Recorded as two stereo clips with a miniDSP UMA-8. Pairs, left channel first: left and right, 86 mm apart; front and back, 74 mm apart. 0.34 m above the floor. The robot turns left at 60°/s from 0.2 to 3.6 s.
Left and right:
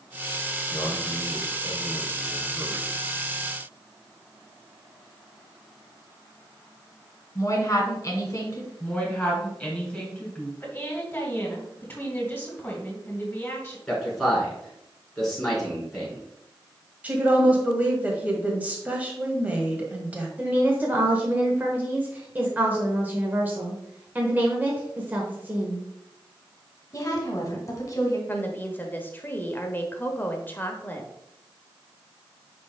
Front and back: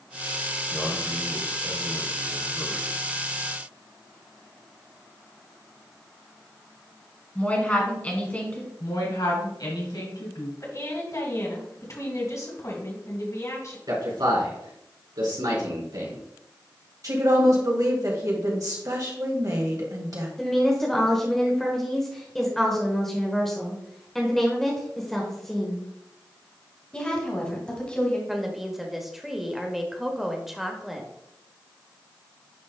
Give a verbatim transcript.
Non-being is ever in a hurry. Might having anything to Might having anything to do. But Anne and Diana, between their disappointment and the reaction. Chapter five. The Smiting Thing. She could almost believe that he had been specially made and decked. The meanest of all human infirmities is also the most universal, and the name of it is self-esteem. He had, however, a peculiar... From the beans of this tree are made cocoa and chocolate.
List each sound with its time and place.
0.7 s a man speaking: 130° left, 1.8 m; by 2.9 s 5° right, 1.8 m
7.3 s a woman speaking: 55° left, 1.7 m
8.8 s a woman speaking: 10° left, 3 m
10.6 s a woman speaking: 25° left, 2.5 m
13.9 s a man speaking: 175° left, 3.5 m
17.0 s a woman speaking: 160° right, 1.8 m
20.4 s a woman speaking: 75° right, 1.2 m
26.9 s a woman speaking: 70° left, 1.4 m
28.3 s a woman speaking: 95° left, 1.0 m